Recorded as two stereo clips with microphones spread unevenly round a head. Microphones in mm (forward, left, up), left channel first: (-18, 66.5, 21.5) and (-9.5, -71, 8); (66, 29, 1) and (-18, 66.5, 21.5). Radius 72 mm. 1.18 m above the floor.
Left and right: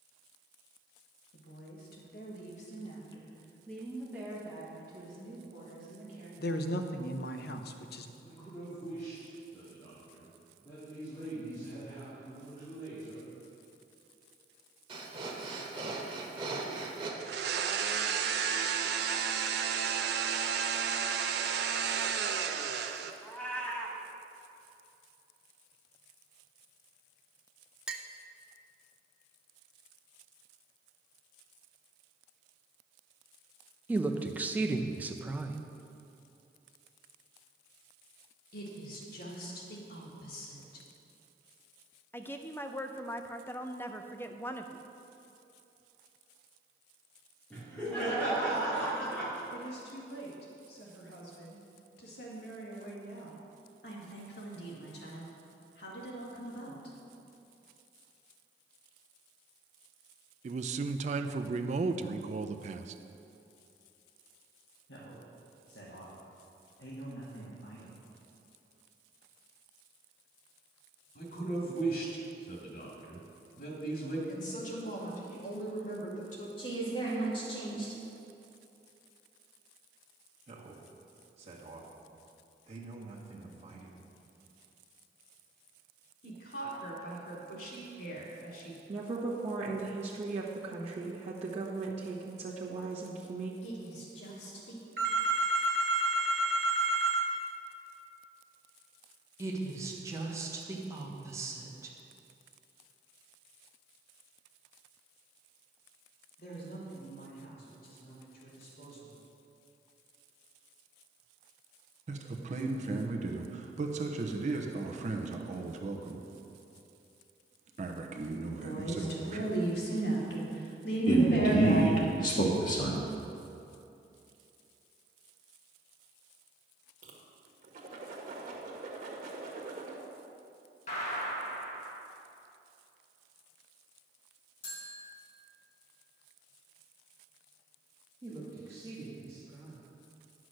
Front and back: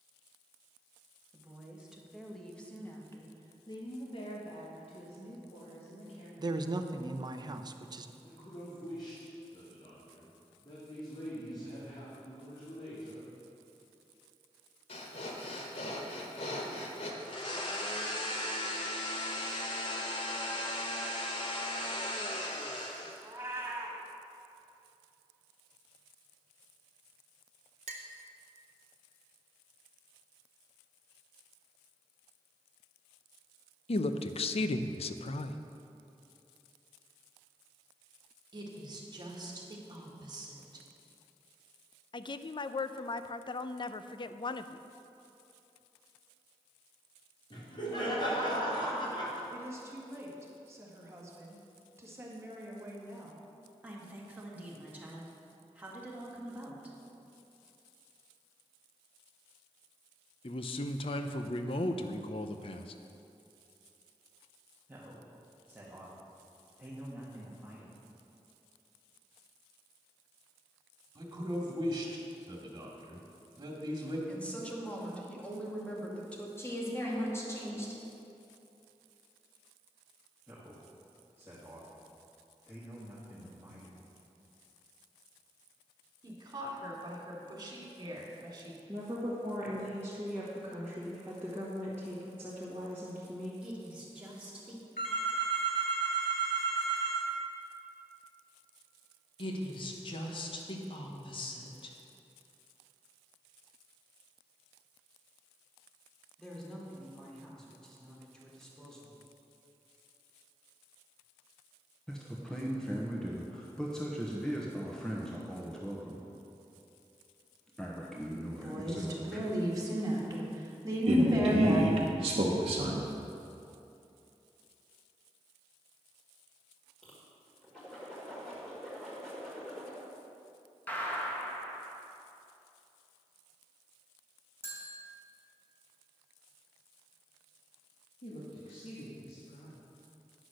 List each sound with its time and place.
1.3 s a woman speaking: 80° left, 2.5 m; by 6.3 s 40° right, 3 m
6.4 s a man speaking: 110° left, 0.7 m
8.2 s a man speaking: 20° left, 3 m
14.9 s breathing: 30° right, 1.2 m
17.2 s a blender: 80° right, 0.7 m
23.2 s a cat meowing: 160° left, 1.2 m
27.9 s a clink: 170° right, 0.6 m
33.9 s a woman speaking: 5° right, 0.6 m
38.5 s a woman speaking: 110° left, 2 m
42.1 s a woman speaking: 20° left, 0.5 m
47.5 s laughter: 10° left, 3.5 m
49.5 s a woman speaking: 90° left, 2 m
53.8 s a woman speaking: 80° left, 2.5 m
60.4 s a man speaking: 50° right, 0.5 m
64.9 s a man speaking: 85° left, 1.5 m
71.2 s a man speaking: 110° left, 2.5 m
74.3 s a woman speaking: 50° left, 2 m
76.6 s a woman speaking: 35° left, 2.5 m
80.5 s a man speaking: 120° right, 1.5 m
86.2 s a woman speaking: 110° left, 2.5 m
88.9 s a woman speaking: 125° right, 1.2 m
93.6 s a woman speaking: 80° left, 2.5 m
95.0 s a phone ringing: 55° right, 1.4 m
99.4 s a woman speaking: 20° right, 1.4 m
106.4 s a man speaking: 60° left, 3 m
112.1 s a man speaking: 100° right, 1.0 m
118.5 s a woman speaking: 100° left, 2.5 m
121.1 s a man speaking: 130° left, 1.1 m
127.0 s a whoosh: 110° right, 1.7 m
130.9 s a gunshot: 45° left, 1.7 m
134.6 s a bell: 45° left, 2.5 m
138.2 s a woman speaking: 15° right, 1.5 m